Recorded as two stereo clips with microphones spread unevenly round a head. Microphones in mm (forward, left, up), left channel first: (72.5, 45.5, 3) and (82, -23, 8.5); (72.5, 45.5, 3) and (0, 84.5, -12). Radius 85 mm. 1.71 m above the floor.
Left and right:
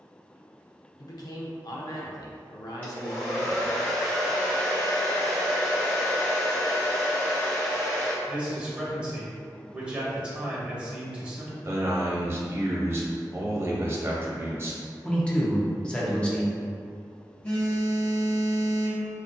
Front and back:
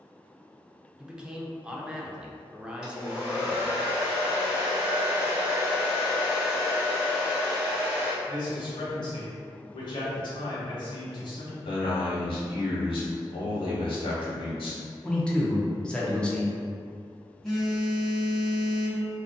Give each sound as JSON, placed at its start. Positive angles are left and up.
{"t": 1.0, "sound": "a man speaking", "azimuth_deg": 70, "distance_m": 0.5}
{"t": 2.8, "sound": "a hair dryer", "azimuth_deg": 55, "distance_m": 1.3}
{"t": 8.2, "sound": "a man speaking", "azimuth_deg": -5, "distance_m": 1.0}
{"t": 11.6, "sound": "a man speaking", "azimuth_deg": -30, "distance_m": 0.9}
{"t": 15.0, "sound": "a man speaking", "azimuth_deg": 30, "distance_m": 0.6}
{"t": 17.4, "sound": "a phone buzzing", "azimuth_deg": 35, "distance_m": 1.0}